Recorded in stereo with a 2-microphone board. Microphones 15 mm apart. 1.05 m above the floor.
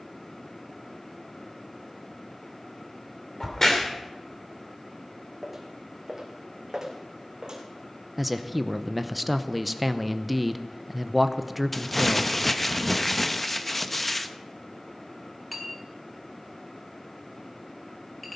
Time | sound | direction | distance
3.4 | a crack | 35° left (ahead or behind) | 2.5 m
5.4 | footsteps | 10° right (ahead or behind) | 2.5 m
8.2 | a man speaking | 10° right (ahead or behind) | 0.7 m
11.7 | crumpling | 15° left (ahead or behind) | 0.7 m
15.5 | a clink | centre (ahead or behind) | 2.5 m